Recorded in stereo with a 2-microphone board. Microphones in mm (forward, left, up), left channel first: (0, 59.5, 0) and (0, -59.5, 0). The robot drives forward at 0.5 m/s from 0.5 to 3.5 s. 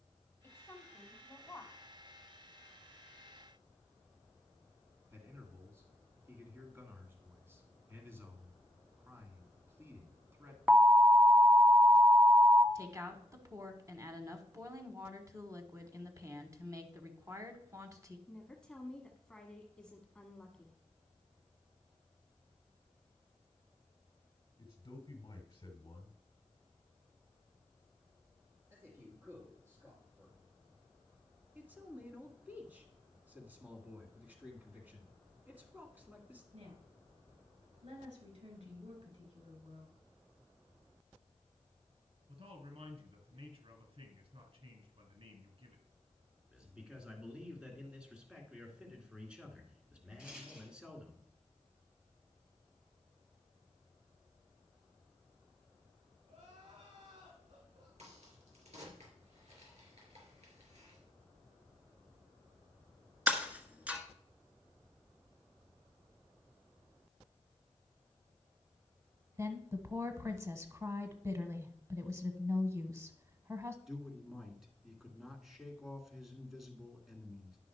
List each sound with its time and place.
0.4 s a woman speaking: 20° left (ahead or behind), 1.1 m; by 1.7 s 15° left (ahead or behind), 1.1 m
5.1 s a man speaking: 20° right (ahead or behind), 2.0 m
10.7 s an alarm: 15° right (ahead or behind), 0.9 m
12.8 s a woman speaking: 25° right (ahead or behind), 1.4 m
18.3 s a woman speaking: 10° left (ahead or behind), 1.3 m
24.6 s a man speaking: 30° left (ahead or behind), 1.6 m
28.7 s a man speaking: 20° right (ahead or behind), 4 m
31.6 s a man speaking: 15° right (ahead or behind), 2 m
36.5 s a woman speaking: 65° right (ahead or behind), 3.5 m
42.3 s a man speaking: 55° right (ahead or behind), 1.9 m
46.5 s a man speaking: 5° right (ahead or behind), 2.5 m
50.2 s a rattle: 5° right (ahead or behind), 3.5 m
56.3 s crying: 70° right (ahead or behind), 5 m
58.0 s a crack: 65° right (ahead or behind), 4 m
63.3 s breaking glass: 10° right (ahead or behind), 1.3 m
69.4 s a woman speaking: 25° right (ahead or behind), 1.1 m
73.9 s a man speaking: centre (ahead or behind), 1.8 m